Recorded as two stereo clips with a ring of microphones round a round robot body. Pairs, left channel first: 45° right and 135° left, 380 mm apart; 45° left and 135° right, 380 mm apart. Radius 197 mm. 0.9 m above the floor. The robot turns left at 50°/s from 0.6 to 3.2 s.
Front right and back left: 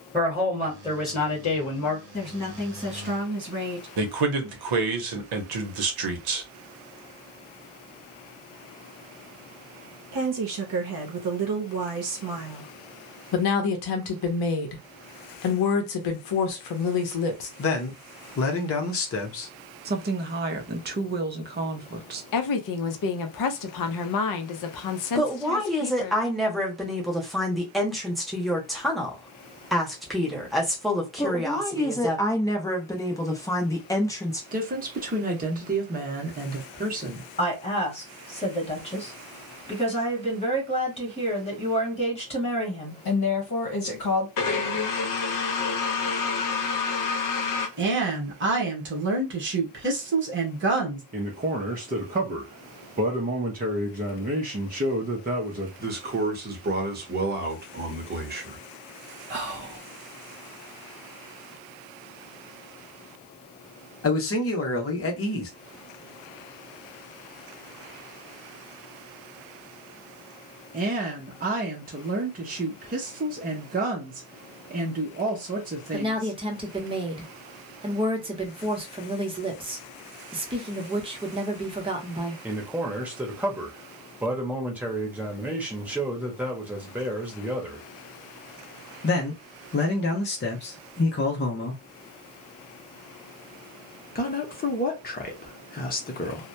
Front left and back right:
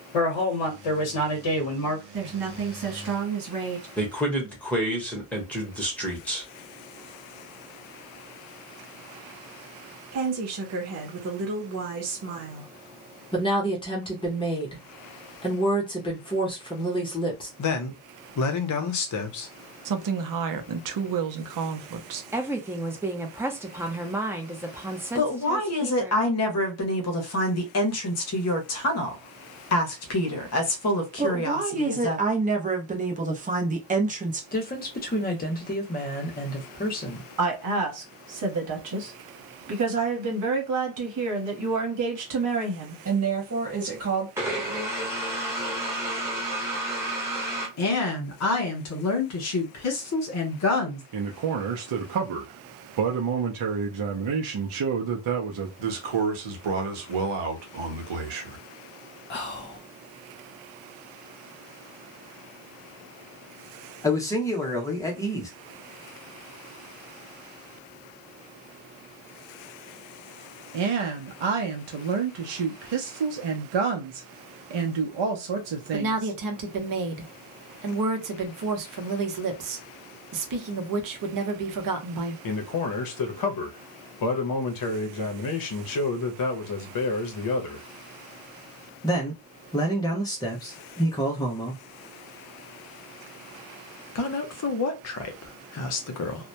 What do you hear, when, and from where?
0.1 s a man speaking: 50° left, 1.1 m; by 2.0 s 25° right, 1.1 m
2.1 s a woman speaking: 115° right, 1.4 m; by 3.9 s 170° right, 1.4 m
4.0 s a man speaking: 130° left, 0.8 m
10.1 s a woman speaking: 175° left, 0.8 m
13.3 s a woman speaking: 30° right, 0.8 m
17.6 s a man speaking: 5° left, 0.7 m
19.9 s a woman speaking: 165° right, 0.6 m
22.3 s a woman speaking: 55° right, 0.6 m
25.1 s a woman speaking: 45° left, 0.9 m
31.2 s a woman speaking: 110° right, 0.6 m
34.5 s a woman speaking: 90° left, 0.8 m
37.4 s a woman speaking: 115° right, 1.2 m
43.0 s a woman speaking: 85° right, 1.2 m
44.4 s a blender: 55° right, 0.9 m
47.8 s a woman speaking: 80° left, 1.1 m
51.1 s a man speaking: 160° right, 0.6 m
55.8 s a man speaking: 160° right, 0.9 m
59.3 s whispering: 90° left, 0.6 m
64.0 s a man speaking: 30° right, 0.8 m
70.7 s a woman speaking: 155° right, 0.6 m
75.9 s a woman speaking: 150° right, 0.8 m
82.4 s a man speaking: 50° left, 0.7 m
89.0 s a man speaking: 25° right, 0.6 m
94.2 s a woman speaking: 15° left, 0.7 m